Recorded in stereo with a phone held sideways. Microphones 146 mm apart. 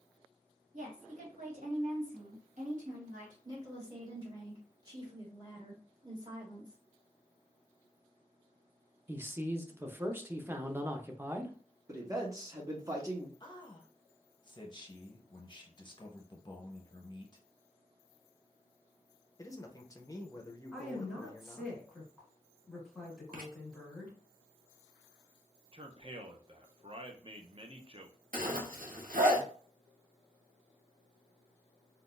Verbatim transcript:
Yes, he could play to any Mensing, any tune he liked. Nicholas ate and drank, chiefly the latter, in silence. He seized the first he found unoccupied. But events had been fighting. Ah, said she when she discovered the bone in her meat. It is nothing to me whether you go I am not, not sick, re replied the golden bird. Turn pale at that, for I have made many jokes.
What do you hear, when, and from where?
0.7 s a woman speaking: 60° right (ahead or behind), 1.4 m
3.5 s a woman speaking: 25° right (ahead or behind), 1.7 m
9.1 s a man speaking: 15° right (ahead or behind), 0.6 m
11.9 s a man speaking: 25° right (ahead or behind), 0.8 m
13.4 s a man speaking: 30° left (ahead or behind), 0.7 m
19.4 s a man speaking: 25° left (ahead or behind), 0.5 m
20.7 s a woman speaking: centre (ahead or behind), 1.8 m
23.3 s writing: 70° right (ahead or behind), 0.8 m
25.7 s a man speaking: 40° right (ahead or behind), 0.6 m
28.3 s a zipper: 70° right (ahead or behind), 0.9 m